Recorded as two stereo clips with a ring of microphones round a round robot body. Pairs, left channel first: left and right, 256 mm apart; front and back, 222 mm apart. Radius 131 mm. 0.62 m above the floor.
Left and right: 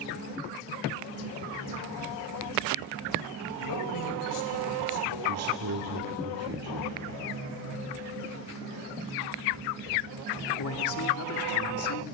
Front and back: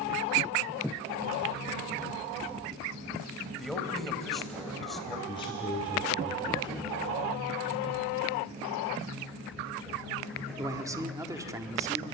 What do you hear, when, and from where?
3.6 s a man speaking: 90° left, 3.5 m
5.3 s a man speaking: 70° right, 1.7 m
10.6 s a man speaking: 105° left, 1.7 m